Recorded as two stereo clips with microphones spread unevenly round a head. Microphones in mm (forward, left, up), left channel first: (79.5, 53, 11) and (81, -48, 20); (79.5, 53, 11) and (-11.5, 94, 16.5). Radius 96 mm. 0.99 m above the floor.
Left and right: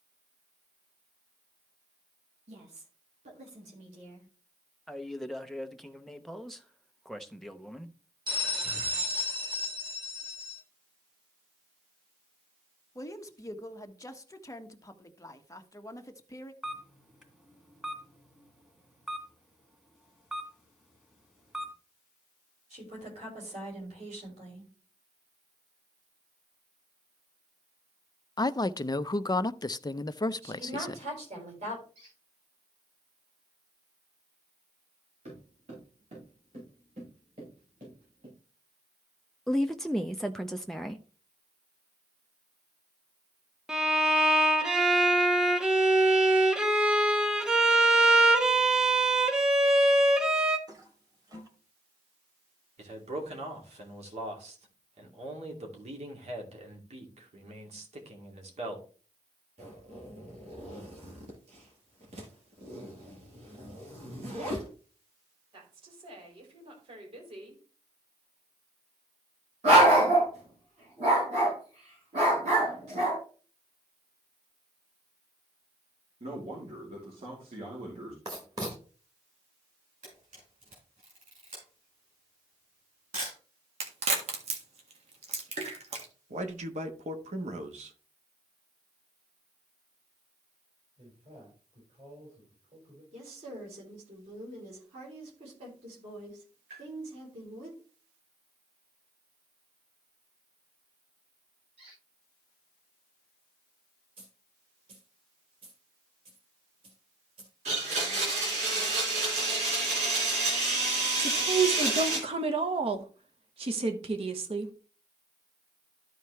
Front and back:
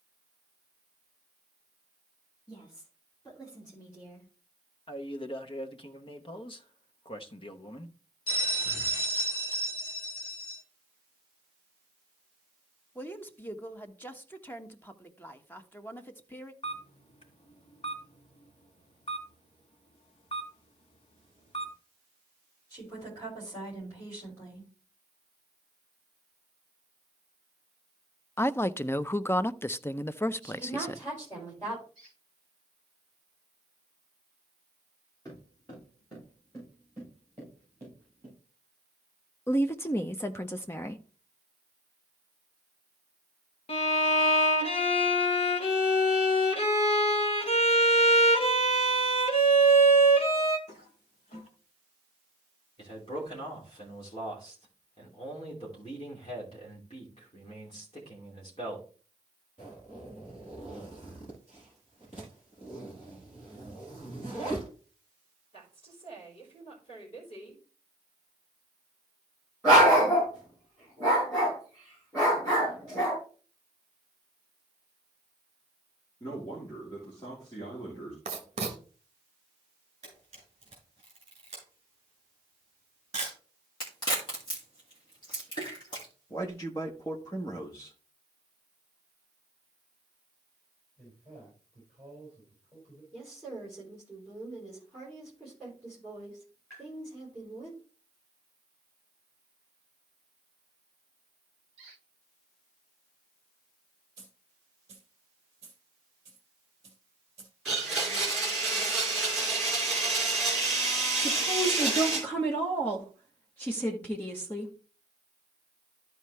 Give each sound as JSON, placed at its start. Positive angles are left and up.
{"t": 2.5, "sound": "a woman speaking", "azimuth_deg": -80, "distance_m": 1.7}
{"t": 4.9, "sound": "a man speaking", "azimuth_deg": 5, "distance_m": 1.1}
{"t": 8.3, "sound": "a bell", "azimuth_deg": -55, "distance_m": 2.5}
{"t": 12.9, "sound": "a woman speaking", "azimuth_deg": 40, "distance_m": 1.2}
{"t": 16.6, "sound": "a camera shutter", "azimuth_deg": -5, "distance_m": 2.5}
{"t": 22.7, "sound": "a woman speaking", "azimuth_deg": -100, "distance_m": 5.5}
{"t": 28.4, "sound": "a woman speaking", "azimuth_deg": 40, "distance_m": 0.5}
{"t": 30.4, "sound": "a woman speaking", "azimuth_deg": -95, "distance_m": 5.0}
{"t": 31.9, "sound": "a squeak", "azimuth_deg": -135, "distance_m": 4.5}
{"t": 35.2, "sound": "footsteps", "azimuth_deg": -105, "distance_m": 6.0}
{"t": 39.5, "sound": "a woman speaking", "azimuth_deg": 15, "distance_m": 0.6}
{"t": 43.7, "sound": "a violin", "azimuth_deg": -5, "distance_m": 1.1}
{"t": 50.7, "sound": "a toilet flushing", "azimuth_deg": -40, "distance_m": 1.7}
{"t": 52.8, "sound": "a man speaking", "azimuth_deg": -85, "distance_m": 2.5}
{"t": 59.6, "sound": "a zipper", "azimuth_deg": -90, "distance_m": 4.0}
{"t": 65.5, "sound": "a woman speaking", "azimuth_deg": -65, "distance_m": 3.5}
{"t": 69.6, "sound": "a dog barking", "azimuth_deg": -110, "distance_m": 6.0}
{"t": 76.2, "sound": "a man speaking", "azimuth_deg": -90, "distance_m": 3.0}
{"t": 78.2, "sound": "writing", "azimuth_deg": -155, "distance_m": 1.1}
{"t": 80.0, "sound": "a camera shutter", "azimuth_deg": -140, "distance_m": 3.5}
{"t": 83.8, "sound": "a crack", "azimuth_deg": -80, "distance_m": 1.9}
{"t": 86.3, "sound": "a man speaking", "azimuth_deg": -95, "distance_m": 1.2}
{"t": 91.0, "sound": "a man speaking", "azimuth_deg": -120, "distance_m": 5.0}
{"t": 93.1, "sound": "a woman speaking", "azimuth_deg": -115, "distance_m": 4.0}
{"t": 96.7, "sound": "tapping", "azimuth_deg": -125, "distance_m": 6.5}
{"t": 101.8, "sound": "a squeak", "azimuth_deg": -145, "distance_m": 3.5}
{"t": 104.2, "sound": "a dropped coin", "azimuth_deg": -135, "distance_m": 1.9}
{"t": 107.7, "sound": "a blender", "azimuth_deg": -115, "distance_m": 3.0}
{"t": 111.2, "sound": "a woman speaking", "azimuth_deg": -95, "distance_m": 1.1}